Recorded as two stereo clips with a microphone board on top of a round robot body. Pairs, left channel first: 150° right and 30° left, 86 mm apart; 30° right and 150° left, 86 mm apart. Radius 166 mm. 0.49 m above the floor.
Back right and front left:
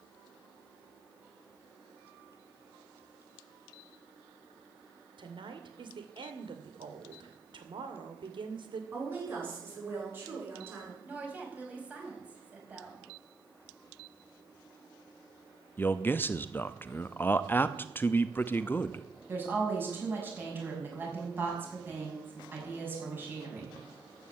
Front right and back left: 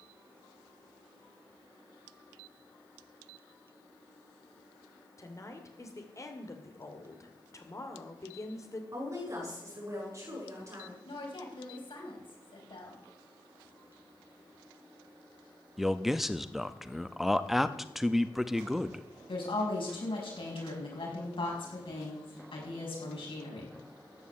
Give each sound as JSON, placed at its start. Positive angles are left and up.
{"t": 5.2, "sound": "a woman speaking", "azimuth_deg": 20, "distance_m": 2.5}
{"t": 8.9, "sound": "a woman speaking", "azimuth_deg": 95, "distance_m": 8.5}
{"t": 11.1, "sound": "a woman speaking", "azimuth_deg": -45, "distance_m": 4.5}
{"t": 15.8, "sound": "a man speaking", "azimuth_deg": -125, "distance_m": 1.0}
{"t": 19.3, "sound": "a woman speaking", "azimuth_deg": -35, "distance_m": 6.0}